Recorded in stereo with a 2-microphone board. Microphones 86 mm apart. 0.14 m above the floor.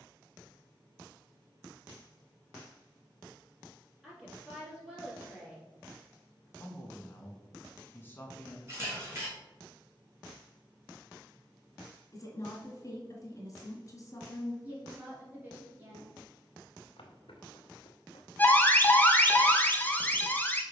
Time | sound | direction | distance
4.0 | a woman speaking | 10° right (ahead or behind) | 3 m
6.6 | a man speaking | 25° left (ahead or behind) | 1.5 m
8.7 | a camera shutter | 30° right (ahead or behind) | 2.5 m
12.1 | a woman speaking | 40° left (ahead or behind) | 2 m
14.6 | a woman speaking | 25° right (ahead or behind) | 2 m
17.0 | footsteps | 80° left | 1.8 m
18.4 | an alarm | 20° left (ahead or behind) | 0.9 m